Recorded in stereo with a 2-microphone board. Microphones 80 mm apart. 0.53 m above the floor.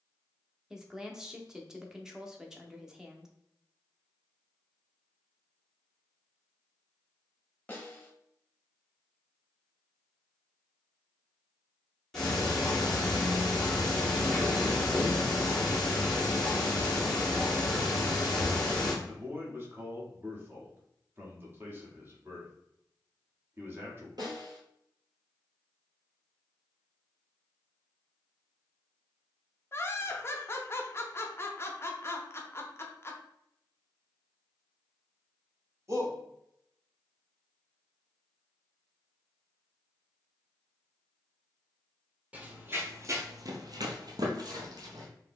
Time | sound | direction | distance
0.7 | a woman speaking | 10° right (ahead or behind) | 0.7 m
7.7 | a snare drum | 20° left (ahead or behind) | 1.0 m
12.1 | ticking | 5° left (ahead or behind) | 1.9 m
19.1 | a man speaking | 30° right (ahead or behind) | 1.2 m
24.2 | a snare drum | 60° right (ahead or behind) | 1.7 m
29.7 | laughter | 30° left (ahead or behind) | 0.7 m
35.9 | a shout | 40° right (ahead or behind) | 1.6 m
42.3 | running footsteps | 20° right (ahead or behind) | 1.0 m